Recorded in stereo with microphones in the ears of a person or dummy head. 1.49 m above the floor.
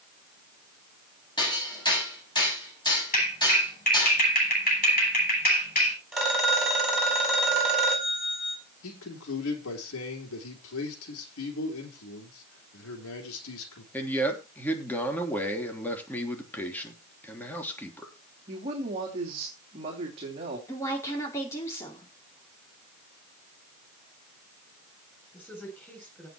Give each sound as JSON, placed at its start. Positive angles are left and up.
{"t": 1.4, "sound": "hammering", "side_deg": 20, "distance_m": 7.0}
{"t": 3.1, "sound": "a clap", "side_deg": 40, "distance_m": 8.0}
{"t": 6.1, "sound": "a phone ringing", "side_deg": -5, "distance_m": 4.5}
{"t": 8.8, "sound": "a man speaking", "side_deg": 75, "distance_m": 4.0}
{"t": 13.9, "sound": "a man speaking", "side_deg": 10, "distance_m": 3.0}
{"t": 18.5, "sound": "a woman speaking", "side_deg": -30, "distance_m": 3.0}
{"t": 20.7, "sound": "a woman speaking", "side_deg": 15, "distance_m": 4.5}
{"t": 25.3, "sound": "a woman speaking", "side_deg": 5, "distance_m": 8.5}